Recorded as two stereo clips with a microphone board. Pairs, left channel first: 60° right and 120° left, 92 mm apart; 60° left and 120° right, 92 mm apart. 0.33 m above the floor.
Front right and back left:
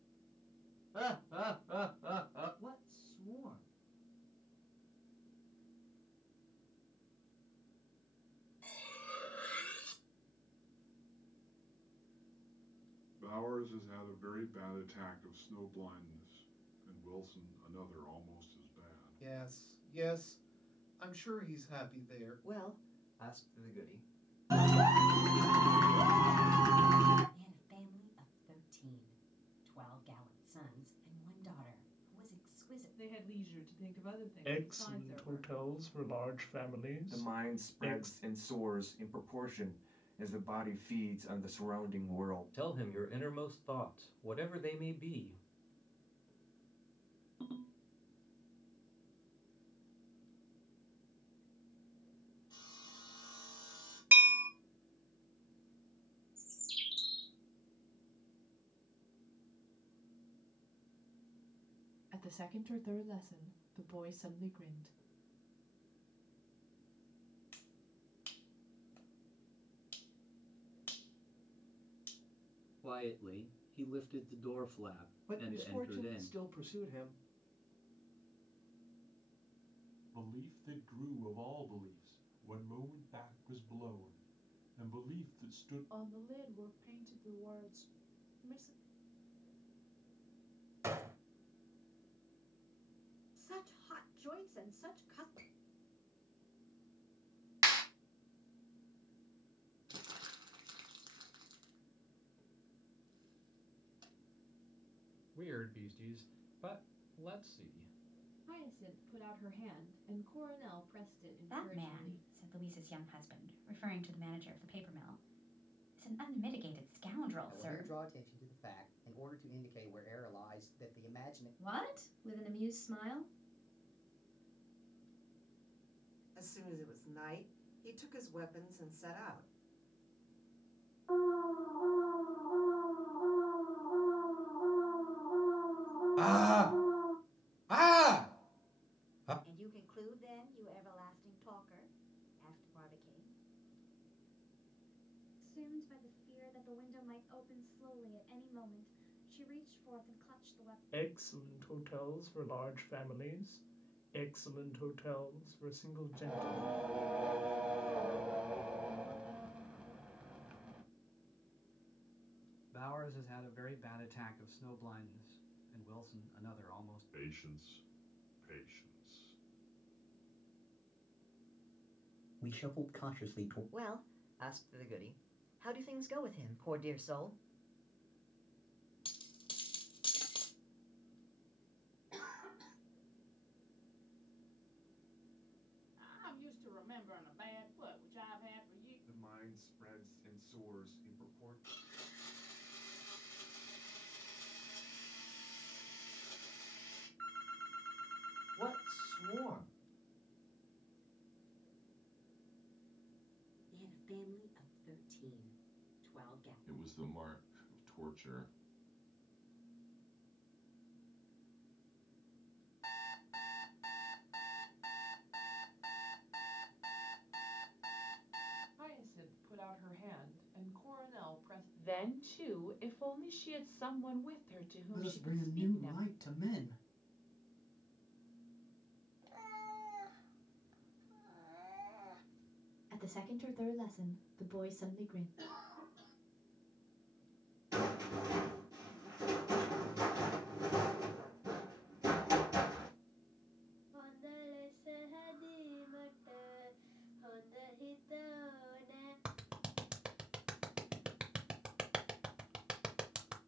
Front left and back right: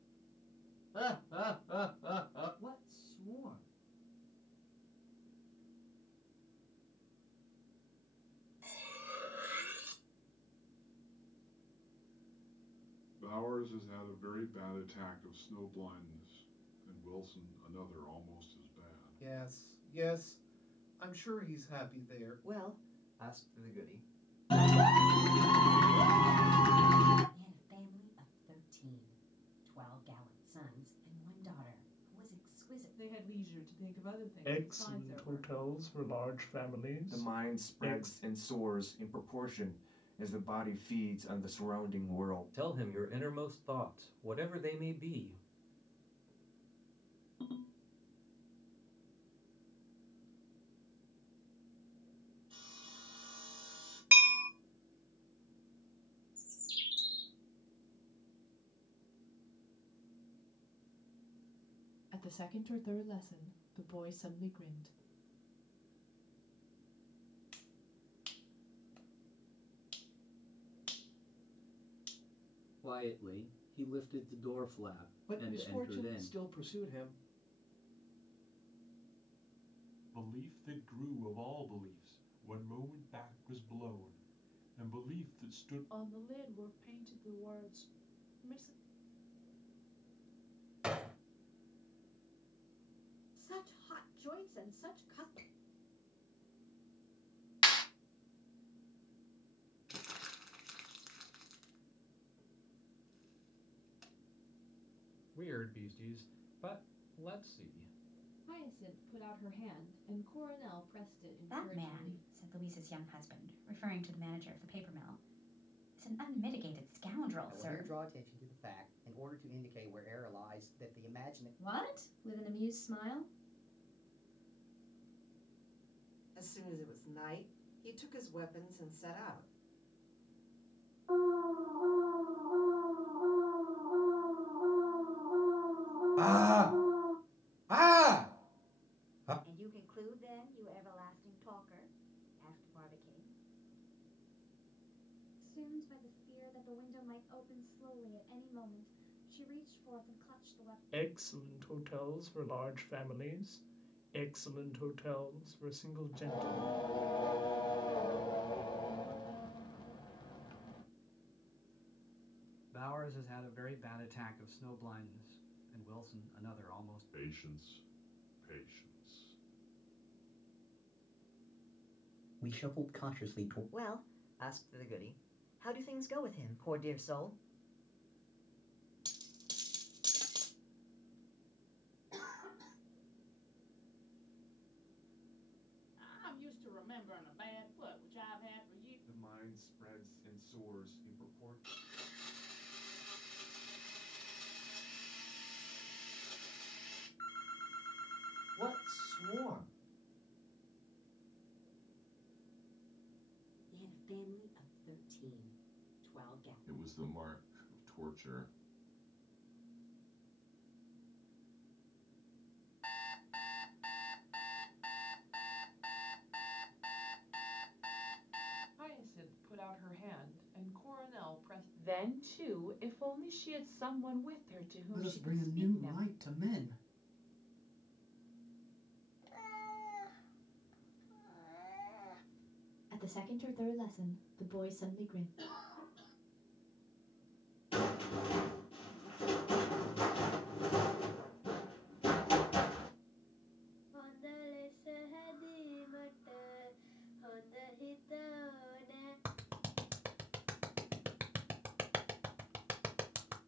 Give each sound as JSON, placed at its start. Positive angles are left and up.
{"t": 0.9, "sound": "laughter", "azimuth_deg": 40, "distance_m": 2.5}
{"t": 2.6, "sound": "a man speaking", "azimuth_deg": 15, "distance_m": 3.0}
{"t": 8.6, "sound": "cutlery clinking", "azimuth_deg": -105, "distance_m": 0.7}
{"t": 13.2, "sound": "a man speaking", "azimuth_deg": 55, "distance_m": 4.0}
{"t": 19.2, "sound": "a man speaking", "azimuth_deg": 10, "distance_m": 1.5}
{"t": 22.4, "sound": "a man speaking", "azimuth_deg": -90, "distance_m": 1.0}
{"t": 24.5, "sound": "a clap", "azimuth_deg": 70, "distance_m": 3.0}
{"t": 27.3, "sound": "a woman speaking", "azimuth_deg": -160, "distance_m": 1.6}
{"t": 33.0, "sound": "a woman speaking", "azimuth_deg": 15, "distance_m": 3.0}
{"t": 34.5, "sound": "a woman speaking", "azimuth_deg": 30, "distance_m": 1.2}
{"t": 37.1, "sound": "a man speaking", "azimuth_deg": 60, "distance_m": 2.0}
{"t": 42.5, "sound": "a man speaking", "azimuth_deg": -110, "distance_m": 1.2}
{"t": 47.4, "sound": "a ringtone", "azimuth_deg": 30, "distance_m": 2.0}
{"t": 52.5, "sound": "sawing", "azimuth_deg": -100, "distance_m": 1.4}
{"t": 54.1, "sound": "a bell", "azimuth_deg": 180, "distance_m": 0.6}
{"t": 56.4, "sound": "a bird", "azimuth_deg": 25, "distance_m": 0.9}
{"t": 62.1, "sound": "a woman speaking", "azimuth_deg": 50, "distance_m": 2.5}
{"t": 67.5, "sound": "a finger snap", "azimuth_deg": -5, "distance_m": 1.3}
{"t": 72.8, "sound": "a man speaking", "azimuth_deg": 20, "distance_m": 2.5}
{"t": 75.3, "sound": "a man speaking", "azimuth_deg": 55, "distance_m": 2.5}
{"t": 80.1, "sound": "a man speaking", "azimuth_deg": 155, "distance_m": 2.0}
{"t": 85.9, "sound": "a woman speaking", "azimuth_deg": 130, "distance_m": 1.1}
{"t": 90.8, "sound": "a gunshot", "azimuth_deg": 165, "distance_m": 0.5}
{"t": 93.4, "sound": "a woman speaking", "azimuth_deg": 35, "distance_m": 3.5}
{"t": 95.4, "sound": "a squeak", "azimuth_deg": 65, "distance_m": 3.0}
{"t": 97.6, "sound": "a clap", "azimuth_deg": 70, "distance_m": 2.0}
{"t": 99.9, "sound": "crumpling", "azimuth_deg": 155, "distance_m": 1.0}
{"t": 105.3, "sound": "a man speaking", "azimuth_deg": 80, "distance_m": 0.9}
{"t": 108.5, "sound": "a woman speaking", "azimuth_deg": 60, "distance_m": 3.5}
{"t": 111.5, "sound": "a woman speaking", "azimuth_deg": -175, "distance_m": 1.8}
{"t": 117.5, "sound": "a man speaking", "azimuth_deg": -80, "distance_m": 1.3}
{"t": 121.6, "sound": "a woman speaking", "azimuth_deg": 25, "distance_m": 3.0}
{"t": 126.3, "sound": "a woman speaking", "azimuth_deg": 55, "distance_m": 4.5}
{"t": 131.1, "sound": "an alarm", "azimuth_deg": -140, "distance_m": 1.1}
{"t": 136.2, "sound": "a scream", "azimuth_deg": -150, "distance_m": 1.2}
{"t": 139.4, "sound": "a woman speaking", "azimuth_deg": -140, "distance_m": 1.2}
{"t": 145.4, "sound": "a woman speaking", "azimuth_deg": 20, "distance_m": 3.5}
{"t": 150.9, "sound": "a woman speaking", "azimuth_deg": -35, "distance_m": 1.0}
{"t": 156.1, "sound": "singing", "azimuth_deg": 45, "distance_m": 0.9}
{"t": 162.7, "sound": "a man speaking", "azimuth_deg": 0, "distance_m": 1.6}
{"t": 167.1, "sound": "a man speaking", "azimuth_deg": 35, "distance_m": 3.0}
{"t": 172.4, "sound": "a man speaking", "azimuth_deg": -5, "distance_m": 1.7}
{"t": 173.7, "sound": "a man speaking", "azimuth_deg": 80, "distance_m": 0.9}
{"t": 179.1, "sound": "a dropped coin", "azimuth_deg": -80, "distance_m": 1.1}
{"t": 182.1, "sound": "a cough", "azimuth_deg": -165, "distance_m": 1.8}
{"t": 186.0, "sound": "a woman speaking", "azimuth_deg": 70, "distance_m": 2.5}
{"t": 189.1, "sound": "a man speaking", "azimuth_deg": 25, "distance_m": 3.5}
{"t": 191.6, "sound": "a blender", "azimuth_deg": -15, "distance_m": 1.4}
{"t": 197.2, "sound": "a phone ringing", "azimuth_deg": 15, "distance_m": 2.5}
{"t": 198.6, "sound": "a man speaking", "azimuth_deg": -125, "distance_m": 1.9}
{"t": 203.7, "sound": "a woman speaking", "azimuth_deg": 25, "distance_m": 4.0}
{"t": 206.7, "sound": "a man speaking", "azimuth_deg": -160, "distance_m": 2.0}
{"t": 212.8, "sound": "an alarm clock", "azimuth_deg": -10, "distance_m": 0.5}
{"t": 218.8, "sound": "a woman speaking", "azimuth_deg": 170, "distance_m": 2.0}
{"t": 221.8, "sound": "a woman speaking", "azimuth_deg": -100, "distance_m": 1.1}
{"t": 224.9, "sound": "a man speaking", "azimuth_deg": -90, "distance_m": 1.7}
{"t": 229.2, "sound": "a cat meowing", "azimuth_deg": 85, "distance_m": 1.1}
{"t": 232.9, "sound": "a woman speaking", "azimuth_deg": 30, "distance_m": 3.5}
{"t": 235.4, "sound": "a cough", "azimuth_deg": 65, "distance_m": 3.0}
{"t": 237.7, "sound": "a rattle", "azimuth_deg": 65, "distance_m": 2.5}
{"t": 243.9, "sound": "singing", "azimuth_deg": 85, "distance_m": 1.8}
{"t": 249.2, "sound": "a clap", "azimuth_deg": -170, "distance_m": 0.7}